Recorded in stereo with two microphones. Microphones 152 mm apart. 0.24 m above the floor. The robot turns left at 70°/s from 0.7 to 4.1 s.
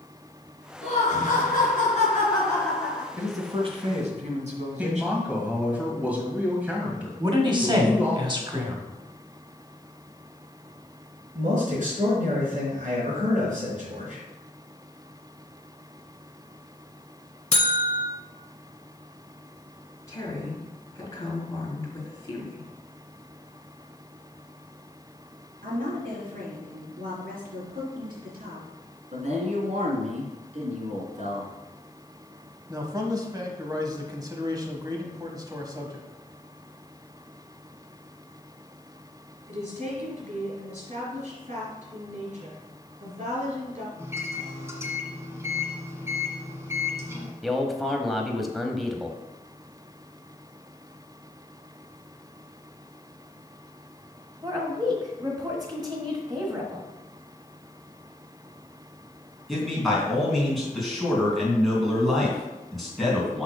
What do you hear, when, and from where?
0.8 s laughter: 135° left, 3.5 m; by 3.0 s 20° right, 3.5 m
3.1 s a man speaking: 15° right, 1.9 m; by 5.2 s 80° right, 1.9 m
4.8 s a man speaking: 10° right (ahead or behind), 1.7 m
7.2 s a man speaking: 30° right (ahead or behind), 1.7 m
11.3 s a man speaking: 60° right (ahead or behind), 4 m
17.5 s a buzzer: 45° left (ahead or behind), 0.9 m
20.1 s a woman speaking: 20° left (ahead or behind), 3 m
25.6 s a woman speaking: 70° right (ahead or behind), 4 m
29.1 s a man speaking: 50° right (ahead or behind), 2.5 m
32.7 s a man speaking: 25° right (ahead or behind), 1.3 m
39.5 s a woman speaking: 55° right (ahead or behind), 3.5 m
44.0 s a microwave: 20° right (ahead or behind), 1.5 m
47.4 s a man speaking: centre (ahead or behind), 1.0 m
54.4 s a woman speaking: 30° right (ahead or behind), 1.3 m
59.5 s a man speaking: centre (ahead or behind), 3 m